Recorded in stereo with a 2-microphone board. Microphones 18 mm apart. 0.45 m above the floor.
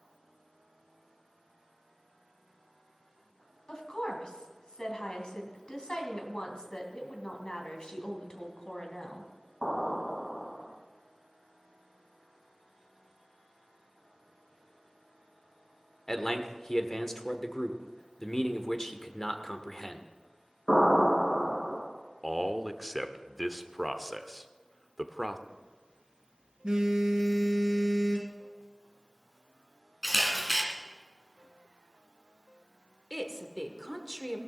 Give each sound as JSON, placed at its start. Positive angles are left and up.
{"t": 3.7, "sound": "a woman speaking", "side_deg": 55, "distance_m": 3.0}
{"t": 9.6, "sound": "an explosion", "side_deg": 20, "distance_m": 3.0}
{"t": 16.1, "sound": "a man speaking", "side_deg": 25, "distance_m": 1.3}
{"t": 20.7, "sound": "an explosion", "side_deg": 30, "distance_m": 5.5}
{"t": 22.2, "sound": "a man speaking", "side_deg": -5, "distance_m": 0.9}
{"t": 25.5, "sound": "a phone buzzing", "side_deg": -60, "distance_m": 2.0}
{"t": 30.0, "sound": "a camera shutter", "side_deg": 0, "distance_m": 3.0}
{"t": 33.1, "sound": "a woman speaking", "side_deg": -35, "distance_m": 1.5}